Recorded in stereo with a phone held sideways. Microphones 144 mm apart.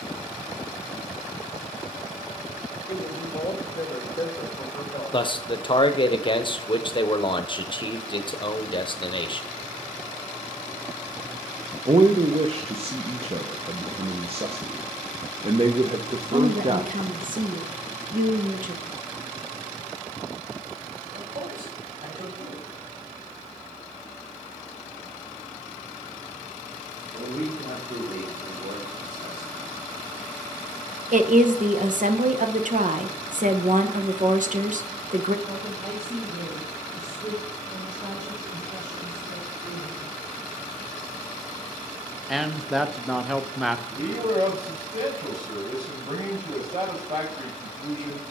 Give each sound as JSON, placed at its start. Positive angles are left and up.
{"t": 2.9, "sound": "a woman speaking", "side_deg": 25, "distance_m": 1.8}
{"t": 5.1, "sound": "a man speaking", "side_deg": 35, "distance_m": 0.8}
{"t": 11.8, "sound": "a man speaking", "side_deg": -40, "distance_m": 0.5}
{"t": 16.3, "sound": "a woman speaking", "side_deg": -70, "distance_m": 1.4}
{"t": 21.1, "sound": "a man speaking", "side_deg": -80, "distance_m": 6.0}
{"t": 27.1, "sound": "a man speaking", "side_deg": -55, "distance_m": 4.0}
{"t": 31.1, "sound": "a woman speaking", "side_deg": -65, "distance_m": 0.9}
{"t": 35.5, "sound": "a woman speaking", "side_deg": -25, "distance_m": 2.5}
{"t": 42.3, "sound": "a man speaking", "side_deg": 0, "distance_m": 0.7}
{"t": 43.9, "sound": "a man speaking", "side_deg": -50, "distance_m": 6.0}